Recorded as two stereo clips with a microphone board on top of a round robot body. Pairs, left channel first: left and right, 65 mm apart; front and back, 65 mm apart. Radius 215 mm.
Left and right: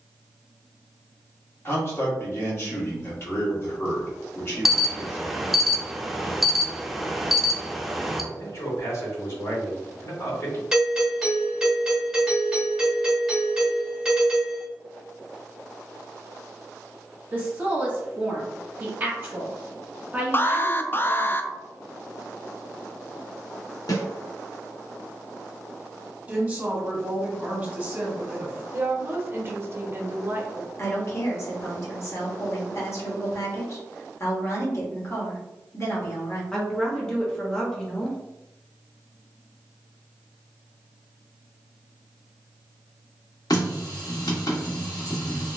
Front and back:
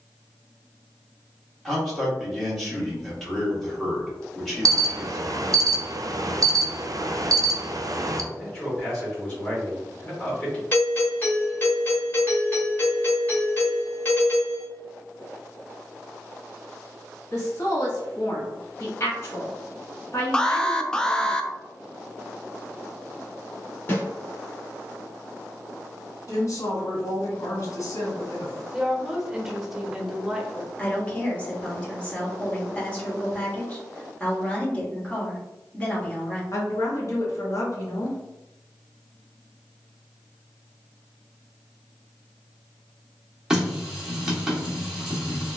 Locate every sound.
1.6 s a man speaking: 85° left, 1.7 m
4.7 s an alarm: straight behind, 0.5 m
8.3 s a man speaking: 75° left, 1.8 m
10.7 s a doorbell: 15° right, 2.0 m
17.3 s a woman speaking: 40° right, 1.4 m
20.3 s an alarm: 70° left, 0.5 m
23.9 s a snare drum: 60° left, 1.0 m
26.3 s a woman speaking: 25° right, 1.7 m
28.7 s a woman speaking: 100° right, 1.1 m
30.8 s a woman speaking: 65° left, 1.6 m
36.5 s a woman speaking: 10° left, 1.3 m
43.5 s a running tap: 100° left, 1.1 m